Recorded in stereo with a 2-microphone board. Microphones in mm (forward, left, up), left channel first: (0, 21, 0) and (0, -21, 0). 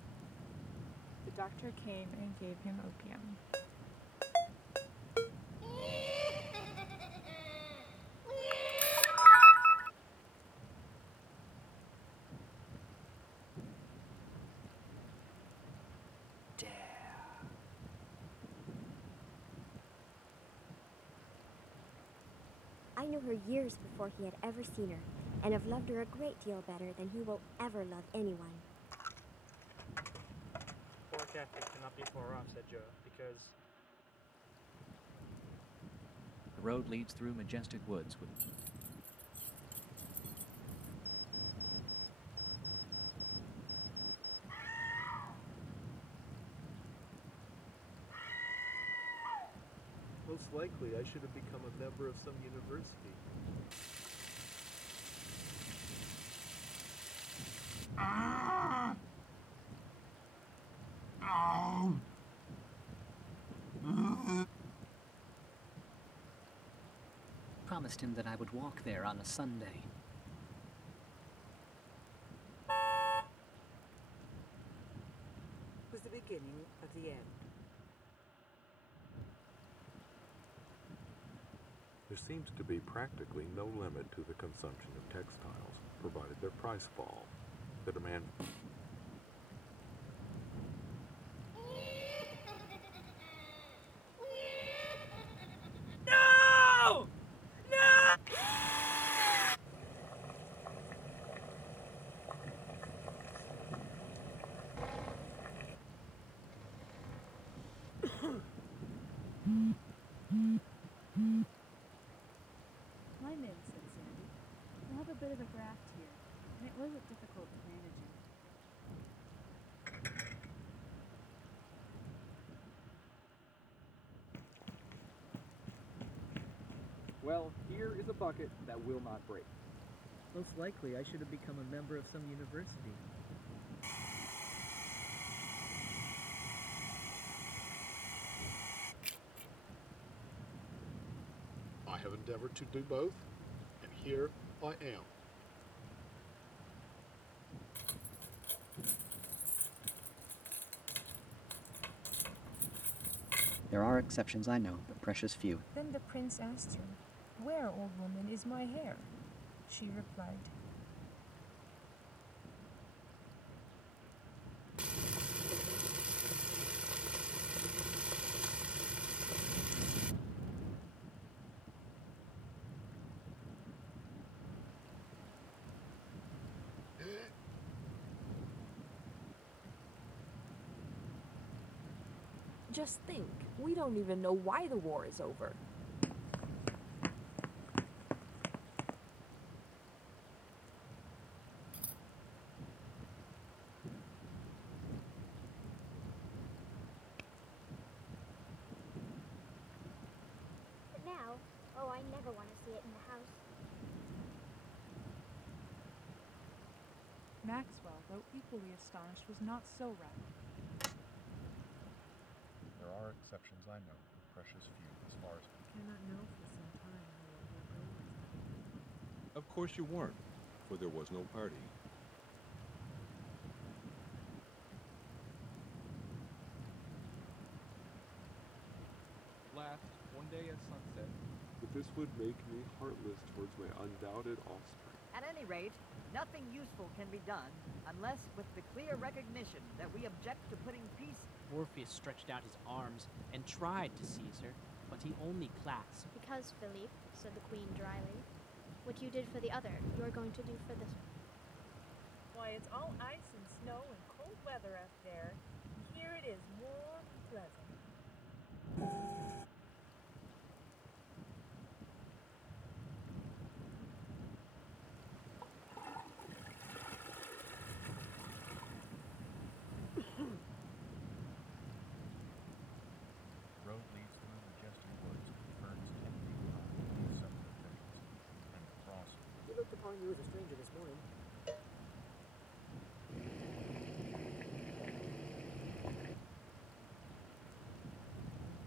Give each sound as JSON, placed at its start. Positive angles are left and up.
{"t": 1.3, "sound": "a woman speaking", "side_deg": 85}
{"t": 3.5, "sound": "a ringtone", "side_deg": 75}
{"t": 5.6, "sound": "laughter", "side_deg": 20}
{"t": 8.5, "sound": "a camera shutter", "side_deg": 40}
{"t": 16.6, "sound": "whispering", "side_deg": -45}
{"t": 23.0, "sound": "a woman speaking", "side_deg": -75}
{"t": 28.9, "sound": "a dropped coin", "side_deg": 75}
{"t": 31.1, "sound": "a man speaking", "side_deg": 45}
{"t": 36.6, "sound": "a man speaking", "side_deg": 5}
{"t": 38.4, "sound": "keys jangling", "side_deg": 45}
{"t": 41.0, "sound": "an alarm clock", "side_deg": 55}
{"t": 44.5, "sound": "a scream", "side_deg": 75}
{"t": 50.3, "sound": "a man speaking", "side_deg": 70}
{"t": 53.7, "sound": "frying", "side_deg": -15}
{"t": 58.0, "sound": "a shout", "side_deg": 25}
{"t": 67.7, "sound": "a man speaking", "side_deg": 5}
{"t": 72.7, "sound": "a car horn", "side_deg": 55}
{"t": 75.9, "sound": "a woman speaking", "side_deg": 75}
{"t": 82.1, "sound": "a man speaking", "side_deg": 65}
{"t": 88.4, "sound": "a snare drum", "side_deg": -45}
{"t": 91.5, "sound": "laughter", "side_deg": 30}
{"t": 96.1, "sound": "a scream", "side_deg": 50}
{"t": 98.3, "sound": "a drill", "side_deg": 60}
{"t": 99.7, "sound": "boiling", "side_deg": 75}
{"t": 104.8, "sound": "a sliding door", "side_deg": 15}
{"t": 108.0, "sound": "a cough", "side_deg": 65}
{"t": 109.4, "sound": "a phone buzzing", "side_deg": -45}
{"t": 113.2, "sound": "a woman speaking", "side_deg": 75}
{"t": 119.9, "sound": "dishes clattering", "side_deg": 70}
{"t": 124.3, "sound": "running footsteps", "side_deg": 70}
{"t": 127.2, "sound": "a man speaking", "side_deg": 80}
{"t": 130.3, "sound": "a man speaking", "side_deg": 55}
{"t": 133.8, "sound": "a hair dryer", "side_deg": 75}
{"t": 139.0, "sound": "keys jangling", "side_deg": -25}
{"t": 141.9, "sound": "a man speaking", "side_deg": -25}
{"t": 147.8, "sound": "keys jangling", "side_deg": 60}
{"t": 153.7, "sound": "a man speaking", "side_deg": 15}
{"t": 155.8, "sound": "a woman speaking", "side_deg": 90}
{"t": 164.8, "sound": "frying", "side_deg": -30}
{"t": 177.0, "sound": "a gasp", "side_deg": -30}
{"t": 182.7, "sound": "a woman speaking", "side_deg": -55}
{"t": 186.0, "sound": "running footsteps", "side_deg": 40}
{"t": 191.7, "sound": "scissors", "side_deg": -35}
{"t": 197.2, "sound": "tapping", "side_deg": 20}
{"t": 200.9, "sound": "a woman speaking", "side_deg": -30}
{"t": 207.4, "sound": "a woman speaking", "side_deg": -75}
{"t": 210.8, "sound": "a sliding door", "side_deg": 5}
{"t": 212.8, "sound": "a man speaking", "side_deg": 45}
{"t": 215.6, "sound": "a woman speaking", "side_deg": 65}
{"t": 219.3, "sound": "a man speaking", "side_deg": 25}
{"t": 229.4, "sound": "a man speaking", "side_deg": -30}
{"t": 231.6, "sound": "a man speaking", "side_deg": -20}
{"t": 235.1, "sound": "a man speaking", "side_deg": -40}
{"t": 241.5, "sound": "a man speaking", "side_deg": -15}
{"t": 246.2, "sound": "a woman speaking", "side_deg": 20}
{"t": 252.3, "sound": "a woman speaking", "side_deg": 60}
{"t": 258.8, "sound": "a piano", "side_deg": 70}
{"t": 265.4, "sound": "a toilet flushing", "side_deg": 65}
{"t": 270.0, "sound": "a cough", "side_deg": 45}
{"t": 273.6, "sound": "a man speaking", "side_deg": 50}
{"t": 279.5, "sound": "a man speaking", "side_deg": 80}
{"t": 281.5, "sound": "a cowbell", "side_deg": -30}
{"t": 283.1, "sound": "boiling", "side_deg": 30}